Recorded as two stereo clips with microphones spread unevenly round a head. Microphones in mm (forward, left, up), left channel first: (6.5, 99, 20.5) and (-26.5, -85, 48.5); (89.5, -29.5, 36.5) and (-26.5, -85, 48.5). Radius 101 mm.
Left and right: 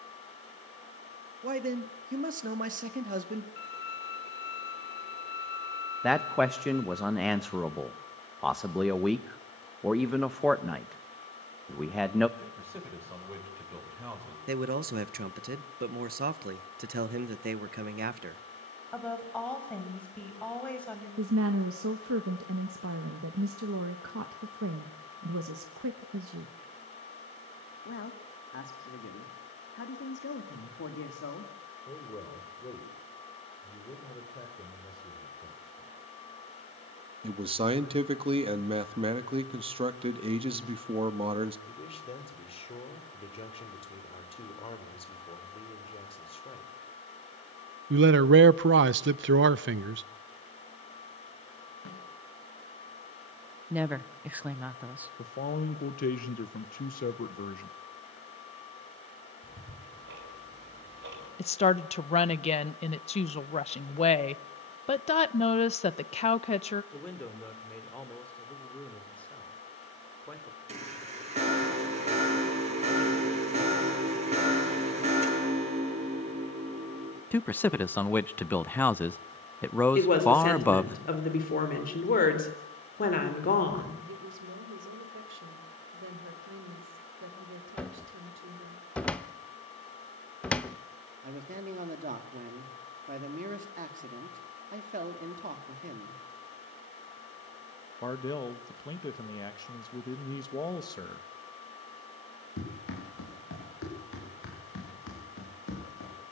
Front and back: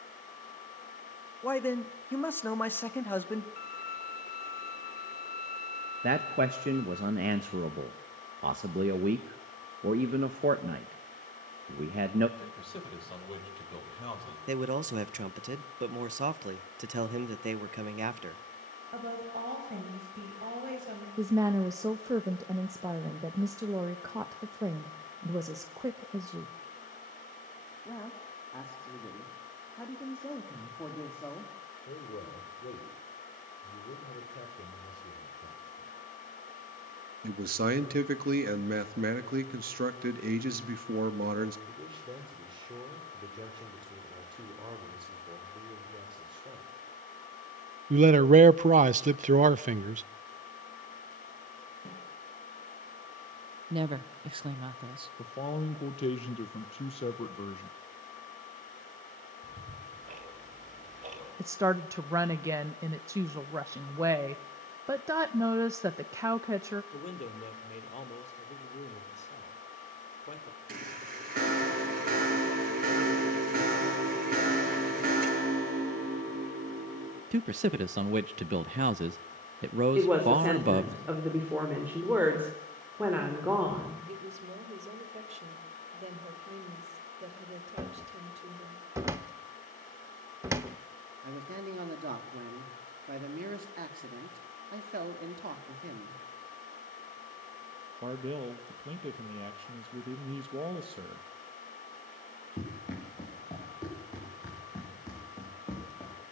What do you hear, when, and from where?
1.4 s a man speaking: 50° right, 2 m
3.6 s a violin: 45° left, 2.5 m
6.0 s a man speaking: 170° left, 0.9 m
12.4 s a man speaking: 20° right, 6.5 m
14.5 s a man speaking: 140° right, 1.0 m
18.9 s a woman speaking: 165° left, 6 m
21.2 s a woman speaking: 90° right, 1.5 m
27.9 s a man speaking: 105° left, 2.5 m
31.9 s a man speaking: 10° left, 3.5 m
37.2 s a man speaking: 160° right, 1.3 m
41.7 s a man speaking: 140° left, 4 m
47.9 s a man speaking: 130° right, 0.7 m
51.9 s a snare drum: 80° left, 9.5 m
53.7 s a woman speaking: 175° left, 0.8 m
55.2 s a man speaking: 55° left, 1.1 m
59.4 s ticking: 130° right, 8 m
61.4 s a woman speaking: 135° left, 0.9 m
66.9 s a man speaking: 5° right, 3 m
70.7 s a chime: 155° right, 9.5 m
77.3 s a man speaking: 160° left, 0.5 m
80.0 s a woman speaking: 125° left, 4 m
84.1 s a woman speaking: 120° right, 4 m
87.8 s a cupboard door: 175° left, 0.8 m
91.2 s a man speaking: 150° right, 2.5 m
98.0 s a man speaking: 150° left, 1.4 m
102.6 s running footsteps: 90° left, 8.5 m; by 106.1 s 105° left, 7.5 m